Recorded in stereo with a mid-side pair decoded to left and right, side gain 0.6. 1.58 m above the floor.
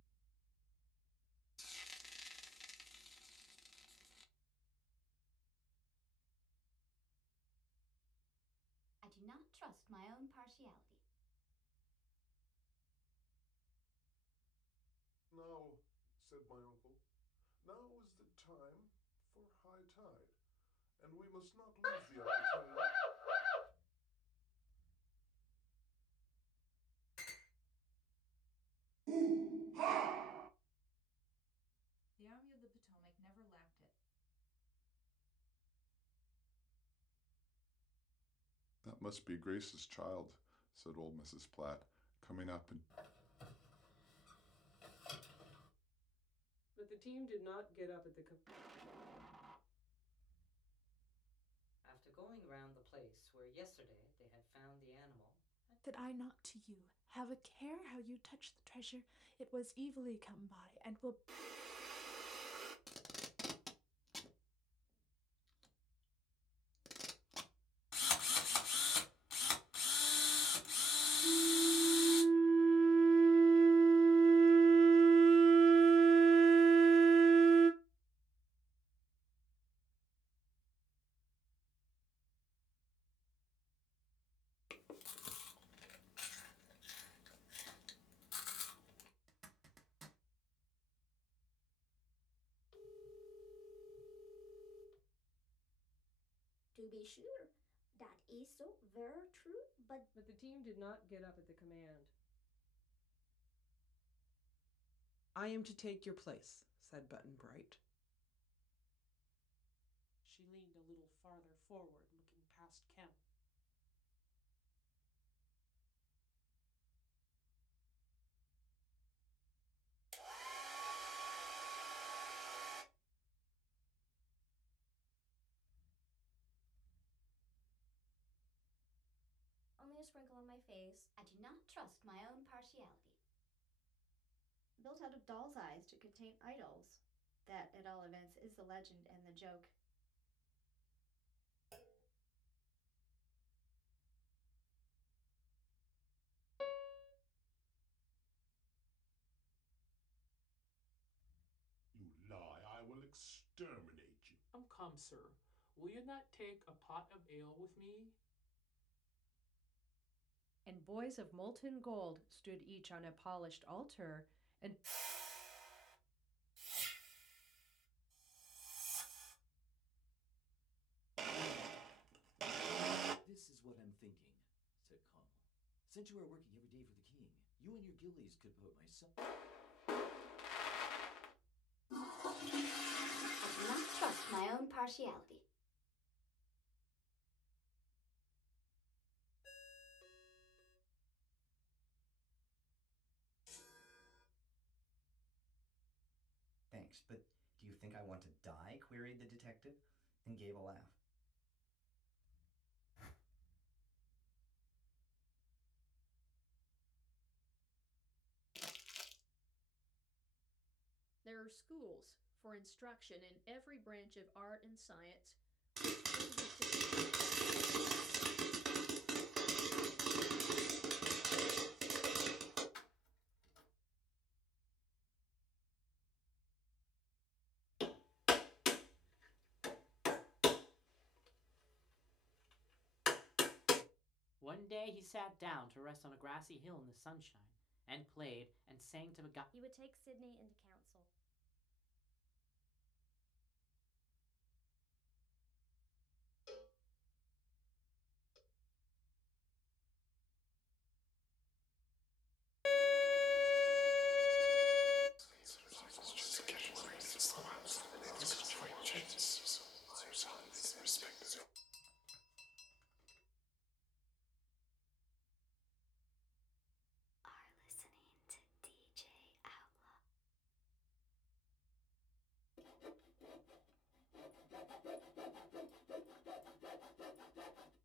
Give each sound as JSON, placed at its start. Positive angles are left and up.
{"t": 1.6, "sound": "frying", "azimuth_deg": 15, "distance_m": 0.6}
{"t": 9.0, "sound": "a woman speaking", "azimuth_deg": -45, "distance_m": 1.4}
{"t": 15.3, "sound": "a man speaking", "azimuth_deg": 65, "distance_m": 1.6}
{"t": 21.8, "sound": "a scream", "azimuth_deg": 65, "distance_m": 1.0}
{"t": 27.2, "sound": "a clink", "azimuth_deg": 70, "distance_m": 2.0}
{"t": 29.1, "sound": "a shout", "azimuth_deg": -60, "distance_m": 0.6}
{"t": 32.2, "sound": "a woman speaking", "azimuth_deg": 65, "distance_m": 2.0}
{"t": 38.8, "sound": "a man speaking", "azimuth_deg": 15, "distance_m": 0.7}
{"t": 42.9, "sound": "a squeak", "azimuth_deg": 40, "distance_m": 1.3}
{"t": 46.8, "sound": "a woman speaking", "azimuth_deg": 55, "distance_m": 1.2}
{"t": 48.5, "sound": "an explosion", "azimuth_deg": -20, "distance_m": 0.6}
{"t": 51.8, "sound": "a man speaking", "azimuth_deg": 70, "distance_m": 1.6}
{"t": 55.8, "sound": "a woman speaking", "azimuth_deg": 0, "distance_m": 0.6}
{"t": 61.3, "sound": "breathing", "azimuth_deg": -35, "distance_m": 0.8}
{"t": 62.9, "sound": "tape being pulled", "azimuth_deg": 10, "distance_m": 0.6}
{"t": 67.9, "sound": "a drill", "azimuth_deg": 55, "distance_m": 1.8}
{"t": 71.2, "sound": "a flute", "azimuth_deg": -45, "distance_m": 0.9}
{"t": 84.7, "sound": "chewing", "azimuth_deg": 60, "distance_m": 0.7}
{"t": 89.3, "sound": "a zipper", "azimuth_deg": -25, "distance_m": 0.8}
{"t": 92.7, "sound": "a phone ringing", "azimuth_deg": 65, "distance_m": 2.0}
{"t": 96.8, "sound": "a woman speaking", "azimuth_deg": 35, "distance_m": 1.1}
{"t": 100.2, "sound": "a woman speaking", "azimuth_deg": 35, "distance_m": 0.5}
{"t": 105.3, "sound": "a woman speaking", "azimuth_deg": 45, "distance_m": 0.6}
{"t": 110.2, "sound": "a woman speaking", "azimuth_deg": 50, "distance_m": 0.8}
{"t": 120.1, "sound": "a hair dryer", "azimuth_deg": -20, "distance_m": 1.1}
{"t": 129.8, "sound": "a woman speaking", "azimuth_deg": -5, "distance_m": 1.1}
{"t": 131.2, "sound": "a woman speaking", "azimuth_deg": -45, "distance_m": 1.4}
{"t": 134.8, "sound": "a woman speaking", "azimuth_deg": -65, "distance_m": 1.0}
{"t": 141.7, "sound": "a clunk", "azimuth_deg": -20, "distance_m": 0.8}
{"t": 146.6, "sound": "a piano", "azimuth_deg": 20, "distance_m": 0.6}
{"t": 151.9, "sound": "a man speaking", "azimuth_deg": -65, "distance_m": 1.2}
{"t": 154.5, "sound": "a woman speaking", "azimuth_deg": 55, "distance_m": 1.3}
{"t": 160.7, "sound": "a woman speaking", "azimuth_deg": -25, "distance_m": 0.6}
{"t": 164.8, "sound": "a whoosh", "azimuth_deg": -50, "distance_m": 1.4}
{"t": 171.2, "sound": "a blender", "azimuth_deg": -45, "distance_m": 0.5}
{"t": 173.2, "sound": "a man speaking", "azimuth_deg": 65, "distance_m": 0.7}
{"t": 179.2, "sound": "a pop", "azimuth_deg": 70, "distance_m": 0.7}
{"t": 181.9, "sound": "a toilet flushing", "azimuth_deg": 65, "distance_m": 1.5}
{"t": 183.4, "sound": "a woman speaking", "azimuth_deg": 65, "distance_m": 1.6}
{"t": 189.4, "sound": "a ringtone", "azimuth_deg": 60, "distance_m": 1.5}
{"t": 193.5, "sound": "a chime", "azimuth_deg": 60, "distance_m": 1.7}
{"t": 196.7, "sound": "a man speaking", "azimuth_deg": -40, "distance_m": 1.3}
{"t": 203.0, "sound": "a whoosh", "azimuth_deg": 70, "distance_m": 2.0}
{"t": 208.6, "sound": "crumpling", "azimuth_deg": 15, "distance_m": 0.5}
{"t": 211.2, "sound": "a woman speaking", "azimuth_deg": -5, "distance_m": 0.5}
{"t": 215.8, "sound": "a pop", "azimuth_deg": -30, "distance_m": 1.3}
{"t": 222.7, "sound": "keys jangling", "azimuth_deg": 65, "distance_m": 2.0}
{"t": 227.8, "sound": "hammering", "azimuth_deg": 55, "distance_m": 1.3}
{"t": 234.4, "sound": "a man speaking", "azimuth_deg": 20, "distance_m": 0.9}
{"t": 239.5, "sound": "a woman speaking", "azimuth_deg": -35, "distance_m": 0.6}
{"t": 246.5, "sound": "a cowbell", "azimuth_deg": 60, "distance_m": 1.8}
{"t": 252.7, "sound": "a violin", "azimuth_deg": 45, "distance_m": 0.5}
{"t": 255.2, "sound": "whispering", "azimuth_deg": 30, "distance_m": 0.6}
{"t": 261.6, "sound": "a bell", "azimuth_deg": 30, "distance_m": 1.1}
{"t": 267.2, "sound": "whispering", "azimuth_deg": 30, "distance_m": 0.9}
{"t": 272.6, "sound": "sawing", "azimuth_deg": 55, "distance_m": 0.8}